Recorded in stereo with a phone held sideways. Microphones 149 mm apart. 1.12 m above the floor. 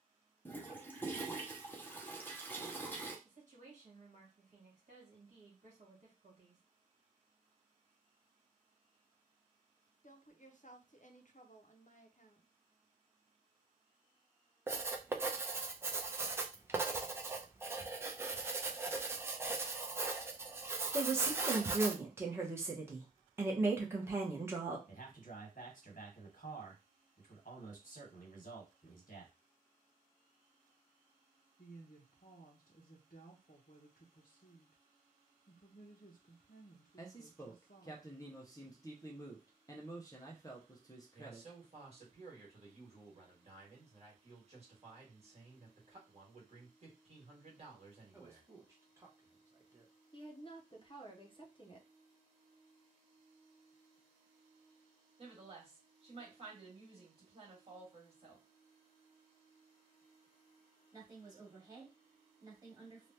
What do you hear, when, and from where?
0.5 s a toilet flushing: 15° left (ahead or behind), 0.6 m
3.2 s a woman speaking: 55° right (ahead or behind), 1.5 m
10.0 s a woman speaking: 55° left (ahead or behind), 0.6 m
14.7 s writing: 15° right (ahead or behind), 0.5 m
20.9 s a woman speaking: 15° right (ahead or behind), 1.0 m
24.9 s a man speaking: 60° left (ahead or behind), 1.3 m
31.6 s a woman speaking: 70° left (ahead or behind), 0.6 m
37.0 s a man speaking: 25° left (ahead or behind), 0.5 m
41.1 s a man speaking: 45° right (ahead or behind), 1.6 m
48.1 s a man speaking: 20° right (ahead or behind), 1.0 m
50.1 s a woman speaking: 35° left (ahead or behind), 0.7 m
55.2 s a woman speaking: 40° right (ahead or behind), 1.6 m
60.9 s a woman speaking: 25° right (ahead or behind), 1.7 m